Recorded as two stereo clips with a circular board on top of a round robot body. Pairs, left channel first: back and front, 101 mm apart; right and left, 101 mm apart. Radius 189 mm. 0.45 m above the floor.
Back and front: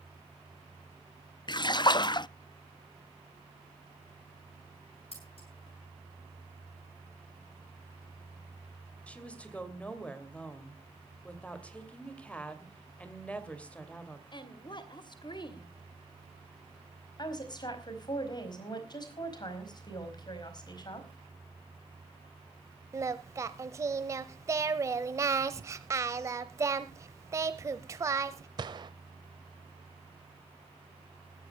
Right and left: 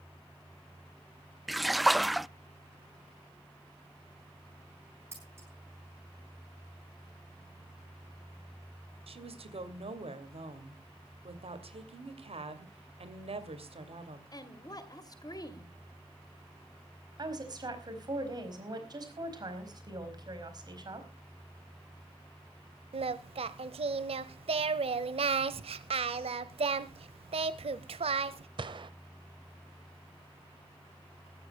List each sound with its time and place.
1.5 s a splash: straight behind, 0.5 m
5.1 s scissors: 155° left, 8.5 m
9.1 s a woman speaking: 105° left, 2.5 m
14.3 s a woman speaking: 140° right, 2.5 m
17.2 s a woman speaking: 135° left, 4.5 m
22.9 s singing: 65° left, 0.7 m
28.6 s a gunshot: 50° left, 0.7 m